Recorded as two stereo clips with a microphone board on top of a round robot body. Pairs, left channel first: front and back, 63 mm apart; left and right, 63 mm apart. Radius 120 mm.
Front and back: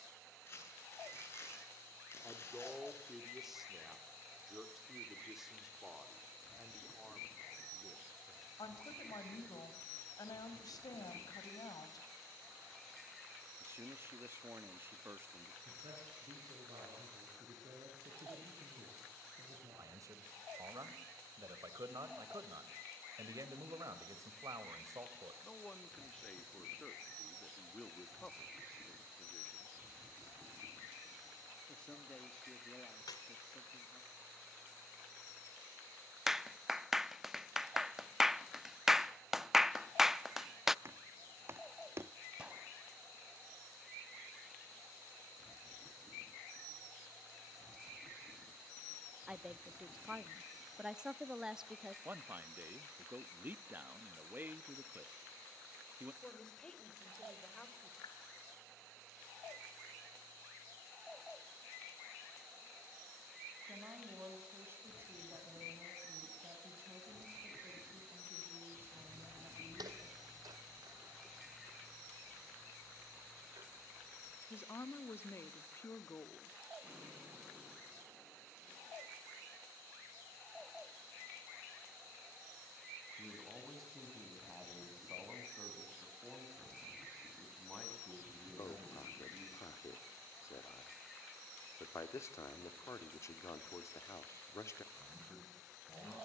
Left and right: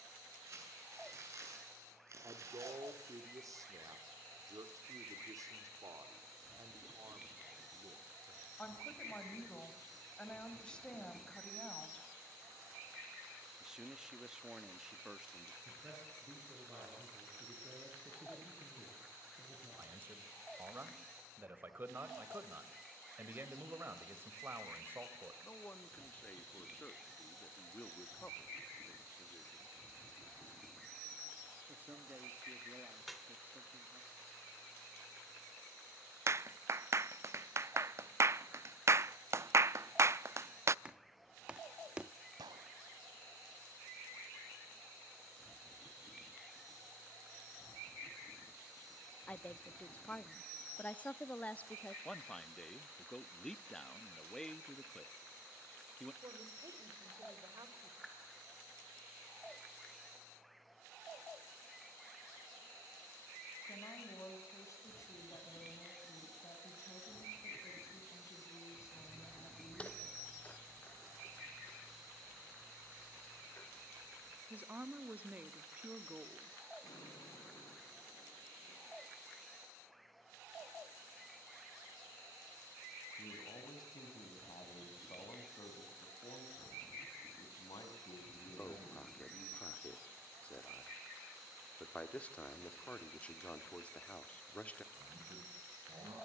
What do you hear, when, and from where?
0.5 s crumpling: 50° right, 9 m
2.2 s a man speaking: 95° right, 1.7 m
8.6 s a woman speaking: 15° left, 3.5 m
13.6 s a man speaking: 165° right, 0.9 m
15.7 s a man speaking: 165° right, 6.5 m
19.8 s a man speaking: 150° right, 2.5 m
25.4 s a man speaking: 65° left, 1.2 m
31.7 s a man speaking: 65° right, 1.4 m
33.0 s dripping: straight ahead, 1.6 m
36.3 s a clap: 95° right, 0.5 m
40.9 s knocking: 155° right, 0.6 m
42.4 s a gunshot: 105° right, 1.2 m
49.3 s a woman speaking: 120° left, 0.7 m
52.0 s a man speaking: 165° left, 0.7 m
56.2 s a woman speaking: 75° right, 2.5 m
58.0 s a whoosh: 5° right, 3 m
63.7 s a woman speaking: 130° left, 4.5 m
69.1 s footsteps: 165° left, 1.2 m; by 74.4 s 150° left, 3.5 m
74.5 s a woman speaking: 35° right, 1.1 m
76.8 s an explosion: 110° left, 7.5 m
83.2 s a man speaking: 95° left, 4.5 m
88.6 s a man speaking: 25° left, 1.7 m
94.9 s a man speaking: 80° right, 8 m